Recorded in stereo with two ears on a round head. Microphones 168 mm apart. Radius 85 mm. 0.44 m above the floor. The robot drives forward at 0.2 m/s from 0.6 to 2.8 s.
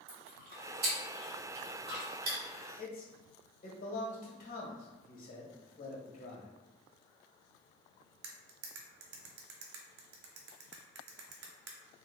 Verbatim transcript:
It's, it belongs to Thomas, he said, and fled up the drive.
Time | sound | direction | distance
0.1 | chewing | 55° right (ahead or behind) | 1.2 m
2.8 | a man speaking | 50° left (ahead or behind) | 1.3 m
8.2 | cutlery clinking | 60° right (ahead or behind) | 0.7 m